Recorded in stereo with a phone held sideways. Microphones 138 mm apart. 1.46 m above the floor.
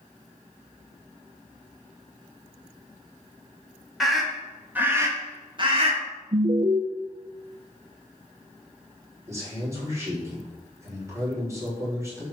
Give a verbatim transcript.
His hands were shaking, and he prided himself on their stiffness.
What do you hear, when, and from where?
4.0 s a scream: centre (ahead or behind), 3.5 m; by 6.0 s 50° right (ahead or behind), 2.5 m
6.3 s an alarm: 55° right (ahead or behind), 0.8 m
9.3 s a man speaking: 20° right (ahead or behind), 6.5 m